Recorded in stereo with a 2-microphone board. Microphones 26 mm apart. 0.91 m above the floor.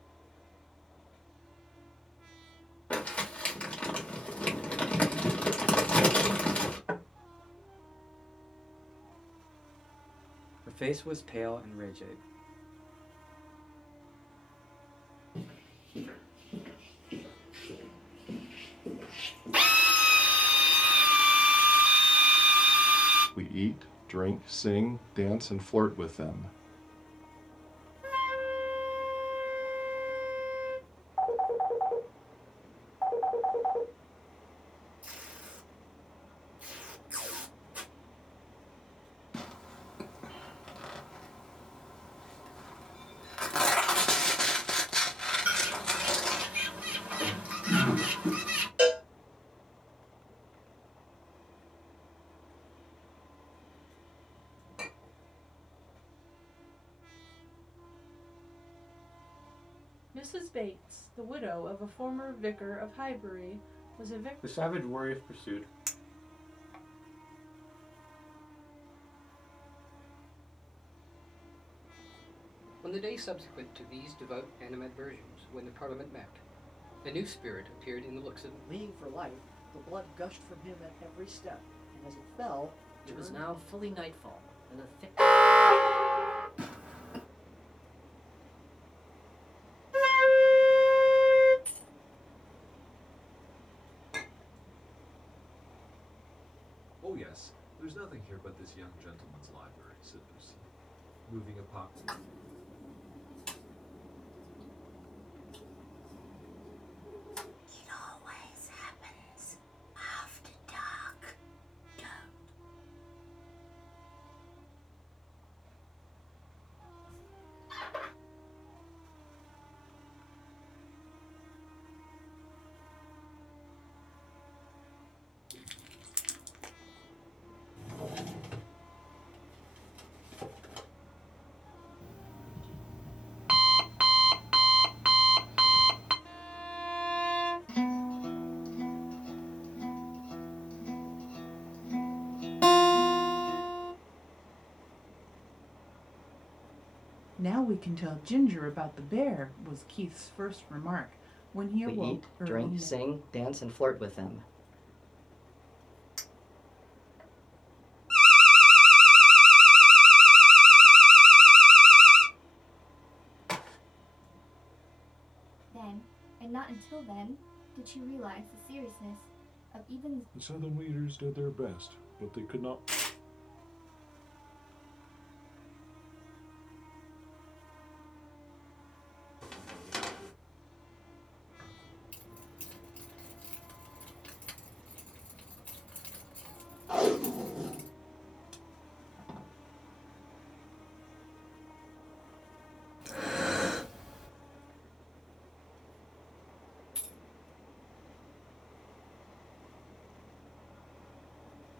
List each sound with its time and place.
2.9 s crumpling: 60° left (ahead or behind), 1.1 m
6.9 s knocking: 70° right (ahead or behind), 1.5 m
10.7 s a man speaking: 35° right (ahead or behind), 0.7 m
15.3 s footsteps: 60° right (ahead or behind), 1.8 m; by 19.8 s 30° left (ahead or behind), 1.3 m
19.5 s a drill: 70° right (ahead or behind), 2 m
23.4 s a man speaking: 25° left (ahead or behind), 0.6 m
28.0 s a flute: 60° right (ahead or behind), 0.6 m
31.2 s a phone ringing: 55° left (ahead or behind), 1.1 m
35.0 s tape being pulled: 75° right (ahead or behind), 1.4 m
39.3 s tearing paper: 25° left (ahead or behind), 0.9 m
45.5 s a bird: 85° right, 1.5 m
48.8 s a cowbell: 85° right, 1.6 m
54.8 s a clink: 25° right (ahead or behind), 1.3 m
60.1 s a woman speaking: 55° right (ahead or behind), 1.3 m
64.4 s a man speaking: 40° left (ahead or behind), 0.9 m
65.9 s a clink: 10° right (ahead or behind), 0.8 m
72.8 s a man speaking: 30° right (ahead or behind), 1.3 m
78.7 s a man speaking: 30° right (ahead or behind), 1.2 m
83.0 s a man speaking: 20° right (ahead or behind), 0.8 m
85.2 s an alarm: 35° right (ahead or behind), 1.4 m
86.6 s tearing paper: 65° right (ahead or behind), 1.6 m
89.9 s a flute: 45° right (ahead or behind), 1.1 m
91.7 s keys jangling: 60° left (ahead or behind), 0.5 m
94.1 s a clink: 10° right (ahead or behind), 0.8 m
97.0 s a man speaking: 50° right (ahead or behind), 1.2 m
102.0 s a pop: 25° left (ahead or behind), 1.0 m
107.7 s whispering: 35° left (ahead or behind), 1.1 m
117.1 s a squeak: 10° left (ahead or behind), 1.3 m
125.5 s crushing: 35° right (ahead or behind), 0.5 m
127.8 s a drawer: 75° right (ahead or behind), 1.9 m
132.0 s an alarm clock: 40° right (ahead or behind), 0.5 m
136.2 s a violin: 50° left (ahead or behind), 0.6 m
137.7 s a guitar: 55° left (ahead or behind), 0.6 m
142.6 s a guitar: 65° left (ahead or behind), 0.7 m
147.4 s a woman speaking: 20° right (ahead or behind), 0.7 m
151.9 s a man speaking: 35° left (ahead or behind), 0.7 m
156.2 s a clink: 15° left (ahead or behind), 1.2 m
158.1 s an alarm: 25° left (ahead or behind), 0.7 m
163.5 s a crack: 25° left (ahead or behind), 1.3 m
165.7 s a woman speaking: 65° right (ahead or behind), 1.5 m
170.3 s a man speaking: 65° right (ahead or behind), 0.6 m
172.9 s tearing paper: 25° left (ahead or behind), 0.8 m
179.4 s a crack: 20° left (ahead or behind), 1.0 m
181.6 s keys jangling: 70° left (ahead or behind), 1.3 m
186.9 s tape being pulled: 35° right (ahead or behind), 1.3 m
193.0 s breathing: 15° right (ahead or behind), 0.6 m
196.9 s keys jangling: 25° right (ahead or behind), 0.6 m